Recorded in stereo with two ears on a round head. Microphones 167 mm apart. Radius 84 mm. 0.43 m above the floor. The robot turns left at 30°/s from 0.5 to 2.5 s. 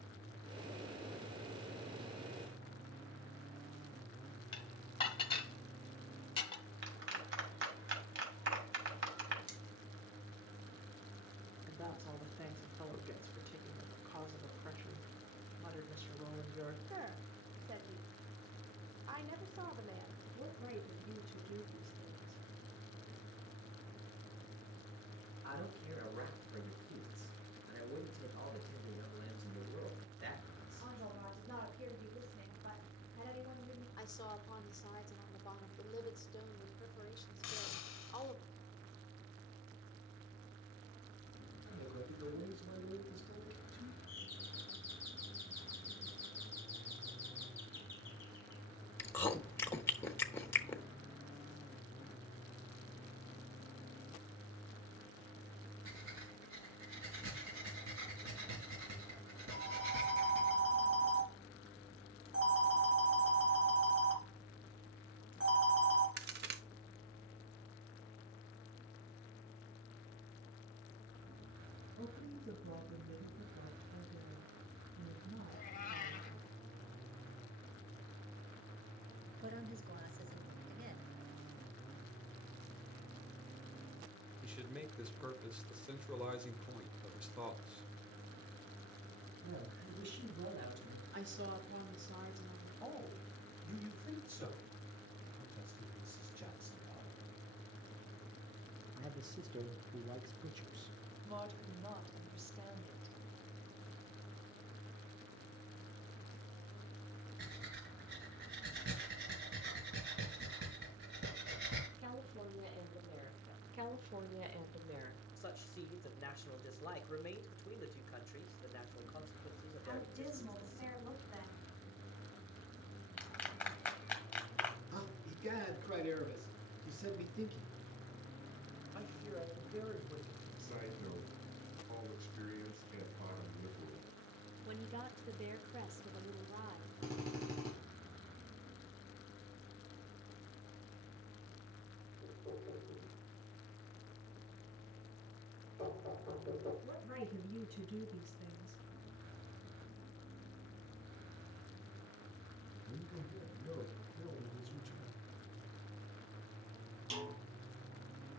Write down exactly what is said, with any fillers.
That's all the thanks a fellow gets for taking up the cause of oppression, muttered Mister Roland York. Sir, said he, I never saw the man. What right have you to do these things? I don't care a rap for your feats, and I wouldn't take all the tender young lambs in the world at that price. Enjolras did not appear to be listening, but had anyone ridden? I saw upon the sides and on the bottom the livid stone with perforations filled, all of them. I look at the ways my weight is going to. Openings of love and living with love are there, and if not, put on his glasses and looked ahead. He should make this purpose the centralizing point of his thoughts. Well, was she well out of it? I saw upon the sides and on the... Oh, do you think so? Protested Missus Jackson doubtfully. I have a sister who likes pictures. Maud could not understand it. California and America. California and America. Such seeds of national dislike remained between the two countries, the natural consequences of their existence. How dismal the fair looked then. Ah, egad, cried Aramis. You set me thinking. I fear I am very wicked. Side note, all experience at bottom liberal. When he got to the bare crest of a little rise. What right have you to do these things? Think ahead. No, no, it is returned.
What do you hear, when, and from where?
4.5 s dishes clattering: 25° left (ahead or behind), 1.0 m
6.8 s a clap: 65° right (ahead or behind), 2.5 m
9.5 s cutlery clinking: 25° right (ahead or behind), 2 m
11.7 s a woman speaking: 10° right (ahead or behind), 1.2 m
16.9 s a woman speaking: 25° right (ahead or behind), 0.9 m
20.3 s a woman speaking: 35° right (ahead or behind), 6.5 m
25.4 s a man speaking: 60° right (ahead or behind), 3.5 m
30.8 s a woman speaking: 45° right (ahead or behind), 2 m
34.0 s a woman speaking: 20° left (ahead or behind), 0.8 m
37.4 s a hiss: 80° left, 0.6 m
41.6 s a man speaking: 70° right (ahead or behind), 3 m
44.1 s a doorbell: 15° left (ahead or behind), 2 m
49.0 s chewing: 15° left (ahead or behind), 0.9 m
55.9 s breathing: 80° right, 3.5 m
59.5 s a phone ringing: 65° right (ahead or behind), 3 m
66.2 s a crack: 55° right (ahead or behind), 0.8 m
72.0 s a woman speaking: 60° right (ahead or behind), 3 m
75.5 s a cat meowing: 45° left (ahead or behind), 0.7 m
79.3 s a woman speaking: 50° right (ahead or behind), 1.4 m
84.4 s a man speaking: 5° right (ahead or behind), 1.2 m
89.4 s a woman speaking: 65° right (ahead or behind), 3 m
91.1 s a woman speaking: 65° right (ahead or behind), 2.5 m
92.8 s a man speaking: 15° right (ahead or behind), 7 m
99.0 s a man speaking: 25° right (ahead or behind), 1.0 m
101.2 s a woman speaking: 35° right (ahead or behind), 1.7 m
107.4 s breathing: 60° right (ahead or behind), 3.5 m
112.0 s a woman speaking: 30° right (ahead or behind), 7 m
113.7 s a woman speaking: 45° right (ahead or behind), 1.4 m
115.4 s a man speaking: 15° left (ahead or behind), 1.0 m
119.8 s a woman speaking: 10° right (ahead or behind), 3.5 m
123.2 s a clap: 10° left (ahead or behind), 1.6 m
124.9 s a man speaking: 45° right (ahead or behind), 3.5 m
128.9 s a woman speaking: 15° right (ahead or behind), 1.9 m
130.6 s a man speaking: 45° right (ahead or behind), 4 m
134.7 s a woman speaking: 35° right (ahead or behind), 0.9 m
137.0 s a drill: 20° right (ahead or behind), 3 m
142.2 s knocking: 20° right (ahead or behind), 7 m
146.8 s a woman speaking: 75° right (ahead or behind), 4.5 m
152.8 s a man speaking: centre (ahead or behind), 4 m
157.1 s a snare drum: 35° right (ahead or behind), 4 m